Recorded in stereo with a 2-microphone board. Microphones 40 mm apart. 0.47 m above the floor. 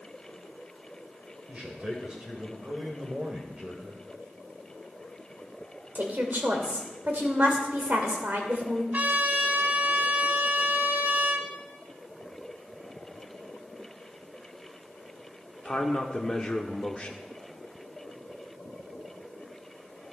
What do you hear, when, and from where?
1.5 s a man speaking: 30° right (ahead or behind), 1.4 m
6.0 s a woman speaking: 50° right (ahead or behind), 2 m
8.9 s a trumpet: 45° right (ahead or behind), 1.2 m
15.7 s a man speaking: 30° left (ahead or behind), 0.8 m